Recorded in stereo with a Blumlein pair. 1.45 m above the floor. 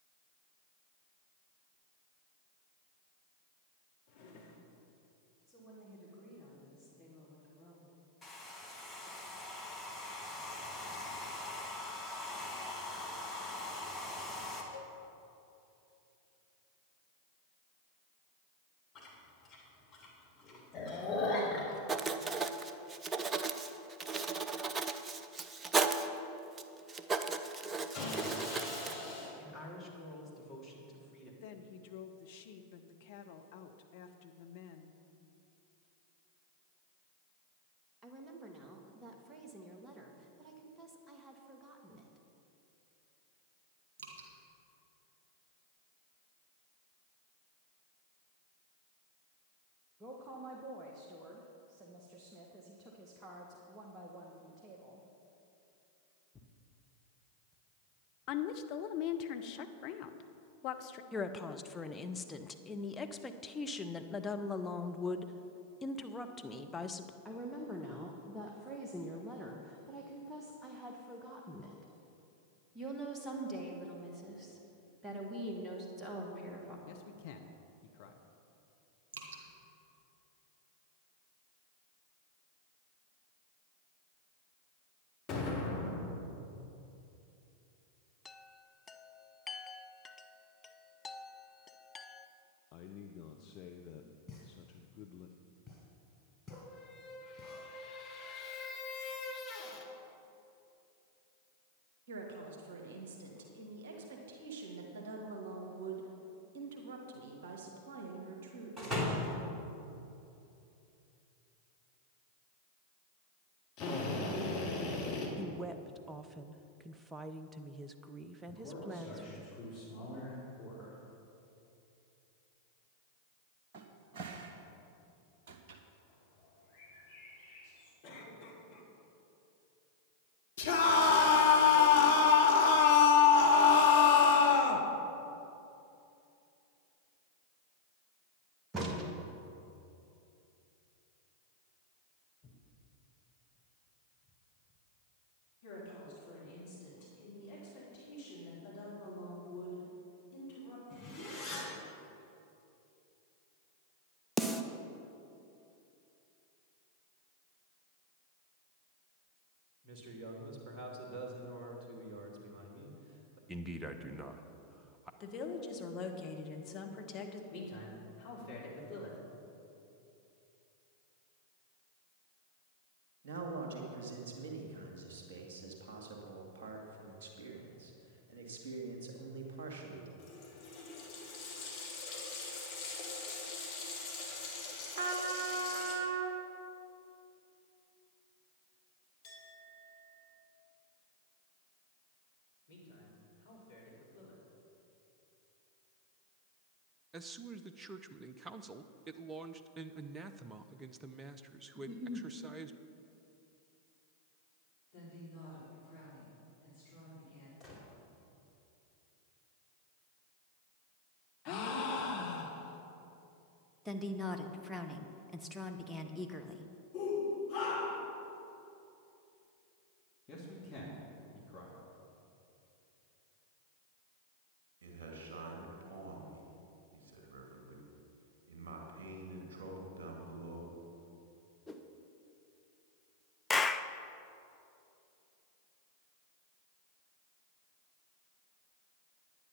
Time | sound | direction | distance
4.1 | a drawer | 55° left | 1.9 m
5.5 | a woman speaking | 15° left | 3.5 m
8.2 | a hair dryer | 5° left | 1.8 m
14.7 | a cowbell | 60° left | 1.1 m
18.9 | chewing | 30° left | 2.5 m
21.9 | writing | 20° right | 0.6 m
27.9 | sawing | 40° left | 4.5 m
29.4 | a woman speaking | 5° left | 3 m
31.4 | a woman speaking | 50° left | 0.9 m
38.0 | a woman speaking | 15° right | 1.5 m
44.0 | dripping | 60° right | 2.0 m
50.0 | a woman speaking | 20° right | 1.4 m
56.3 | tearing paper | 15° left | 1.2 m
58.3 | a woman speaking | 40° left | 0.7 m
61.1 | a woman speaking | 15° left | 0.7 m
67.2 | a woman speaking | 5° right | 1.2 m
72.8 | a woman speaking | 10° right | 2.5 m
76.9 | a man speaking | 50° left | 0.8 m
79.1 | dripping | 60° right | 1.6 m
85.3 | an explosion | 30° left | 2.5 m
88.2 | a chime | 15° left | 0.6 m
92.7 | a man speaking | 40° left | 0.6 m
94.3 | a pop | straight ahead | 4.5 m
96.7 | a squeak | 25° left | 1.6 m
102.1 | a woman speaking | 60° right | 1.5 m
108.8 | a door slam | 15° right | 3 m
113.8 | a drill | 40° left | 2.5 m
115.4 | a woman speaking | 15° right | 0.6 m
118.5 | a man speaking | 40° left | 3.5 m
123.7 | a cupboard door | 55° right | 1.0 m
126.1 | a bird | 50° left | 3.5 m
128.0 | a cough | 45° left | 2.5 m
130.6 | a scream | 60° left | 1.6 m
138.7 | a crack | 20° right | 1.5 m
142.4 | tearing paper | 25° left | 4 m
145.6 | a woman speaking | 50° left | 3 m
150.9 | a zipper | 30° left | 4.5 m
154.4 | a snare drum | 5° right | 0.8 m
159.8 | a man speaking | 30° right | 2.5 m
163.5 | a man speaking | 10° right | 1.0 m
165.2 | a woman speaking | 30° left | 1.4 m
167.5 | a man speaking | 50° left | 3.5 m
173.2 | a man speaking | 50° right | 2 m
180.2 | a running tap | 45° left | 2.5 m
184.9 | a trumpet | 50° right | 1.3 m
189.2 | a clink | 45° left | 3 m
192.7 | a man speaking | 70° left | 3.5 m
197.1 | a man speaking | 20° right | 0.7 m
201.8 | a giggle | 20° right | 1.9 m
204.9 | a woman speaking | 55° left | 4.5 m
207.6 | a gunshot | 5° right | 3.5 m
211.4 | a gasp | 45° left | 1.2 m
213.8 | a woman speaking | 5° right | 1.1 m
216.9 | a shout | 50° left | 3 m
220.3 | a man speaking | 35° left | 2.5 m
224.8 | a man speaking | 60° right | 2.5 m
231.7 | a whoosh | 5° left | 0.8 m
233.5 | a clap | 10° left | 0.5 m